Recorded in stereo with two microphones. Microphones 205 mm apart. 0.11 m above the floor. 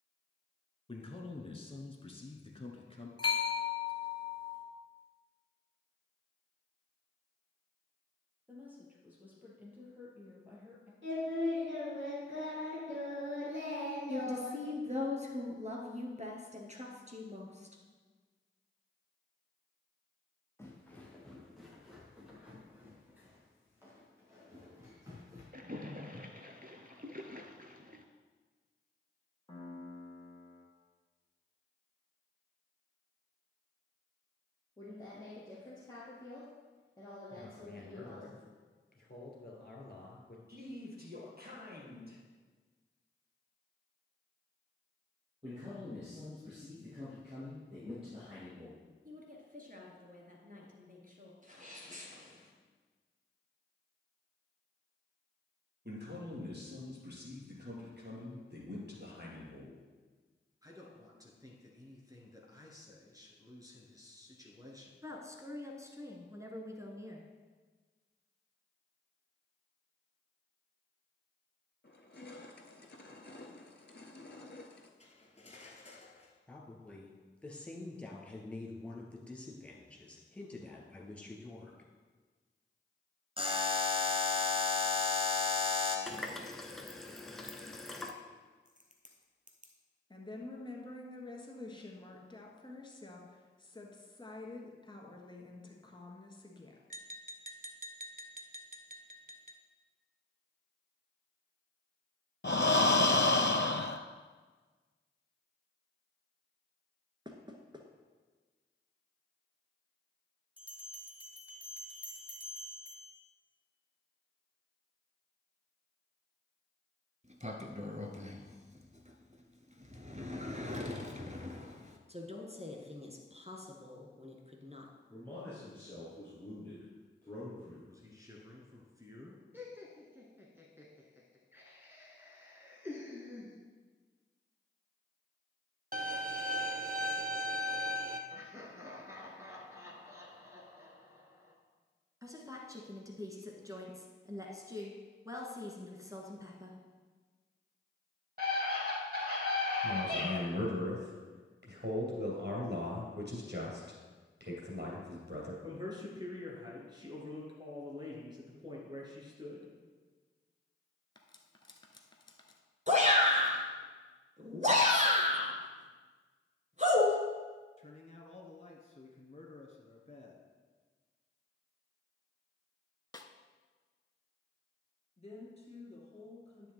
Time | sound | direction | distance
0.9 | a man speaking | 25° left (ahead or behind) | 1.2 m
3.2 | a bell | 25° left (ahead or behind) | 1.3 m
8.5 | a woman speaking | 10° right (ahead or behind) | 2.5 m
11.0 | singing | 65° right (ahead or behind) | 4.5 m
14.1 | a woman speaking | 35° right (ahead or behind) | 1.6 m
20.6 | footsteps | 15° left (ahead or behind) | 2 m
25.5 | a splash | 45° right (ahead or behind) | 0.8 m
29.5 | a piano | 20° left (ahead or behind) | 3 m
34.8 | a woman speaking | 20° left (ahead or behind) | 2.0 m
37.3 | a man speaking | 50° left (ahead or behind) | 2.5 m
40.5 | a man speaking | 50° right (ahead or behind) | 2.5 m
45.4 | a man speaking | 30° right (ahead or behind) | 4.5 m
49.0 | a woman speaking | 45° right (ahead or behind) | 2 m
51.4 | a sneeze | 40° right (ahead or behind) | 2.5 m
55.9 | a man speaking | 55° right (ahead or behind) | 3 m
60.6 | a man speaking | 15° right (ahead or behind) | 1.7 m
65.0 | a woman speaking | 15° right (ahead or behind) | 1.1 m
71.8 | crushing | 55° left (ahead or behind) | 1.0 m
75.0 | cutlery clinking | 35° left (ahead or behind) | 1.3 m
76.5 | a woman speaking | 5° left (ahead or behind) | 1.8 m
83.4 | a buzzer | 25° right (ahead or behind) | 1.0 m
86.1 | a running tap | centre (ahead or behind) | 0.8 m
88.7 | a crack | 40° right (ahead or behind) | 1.3 m
90.1 | a woman speaking | 20° left (ahead or behind) | 1.5 m
96.9 | tapping | 45° right (ahead or behind) | 0.7 m
102.4 | breathing | 60° left (ahead or behind) | 0.6 m
107.2 | knocking | 25° right (ahead or behind) | 1.1 m
110.6 | a bell | 5° right (ahead or behind) | 1.5 m
117.2 | a sliding door | 35° right (ahead or behind) | 0.8 m
122.1 | a woman speaking | 35° right (ahead or behind) | 1.3 m
125.1 | a man speaking | 10° left (ahead or behind) | 3 m
127.9 | a man speaking | 15° right (ahead or behind) | 1.4 m
129.5 | laughter | 10° right (ahead or behind) | 1.1 m
135.9 | a violin | 45° right (ahead or behind) | 0.7 m
138.3 | laughter | 15° right (ahead or behind) | 1.6 m
142.2 | a woman speaking | 15° right (ahead or behind) | 1.3 m
148.4 | a scream | 45° right (ahead or behind) | 4 m
149.8 | a man speaking | 60° right (ahead or behind) | 2.5 m
155.6 | a man speaking | 20° right (ahead or behind) | 1.9 m
161.2 | cutlery clinking | 20° left (ahead or behind) | 1.0 m
162.9 | a shout | 35° right (ahead or behind) | 1.6 m
167.8 | a man speaking | 35° left (ahead or behind) | 1.4 m
173.1 | a snare drum | 20° left (ahead or behind) | 0.7 m
175.2 | a woman speaking | 30° left (ahead or behind) | 2 m